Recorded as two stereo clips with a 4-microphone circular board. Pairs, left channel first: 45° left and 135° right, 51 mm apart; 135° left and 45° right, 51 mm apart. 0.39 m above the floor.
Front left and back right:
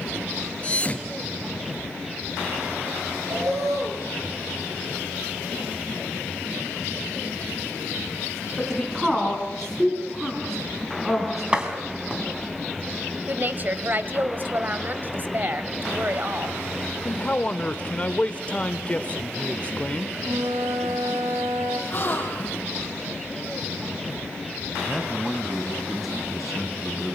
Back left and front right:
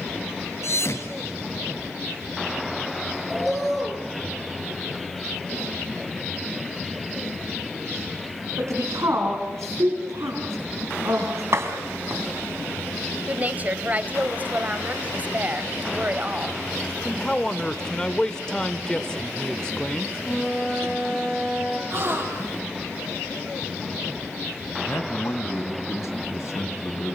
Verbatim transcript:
Good-natured, her ideal was to allow none to despair, to worry all. Then how on earth can I waste time guessing? He exclaimed. That's one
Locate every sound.
0.6 s a thud: 110° left, 2.5 m
3.3 s a bird: 130° right, 6 m
8.6 s a woman speaking: 50° right, 5 m
11.5 s a door slam: 65° right, 3 m
13.3 s a woman speaking: 95° right, 1.8 m
17.1 s a man speaking: 70° left, 1.0 m
20.2 s a flute: 150° right, 2.5 m
21.9 s a gasp: 10° right, 6.5 m
24.9 s a man speaking: 135° left, 2.5 m